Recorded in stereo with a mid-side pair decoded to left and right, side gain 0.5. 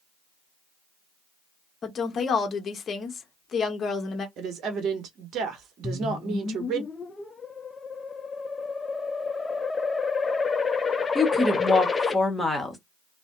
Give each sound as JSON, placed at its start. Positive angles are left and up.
{"t": 1.8, "sound": "a woman speaking", "azimuth_deg": 45, "distance_m": 1.0}
{"t": 4.4, "sound": "a woman speaking", "azimuth_deg": -60, "distance_m": 1.1}
{"t": 5.8, "sound": "a whoosh", "azimuth_deg": 25, "distance_m": 0.6}
{"t": 11.2, "sound": "a woman speaking", "azimuth_deg": 5, "distance_m": 1.3}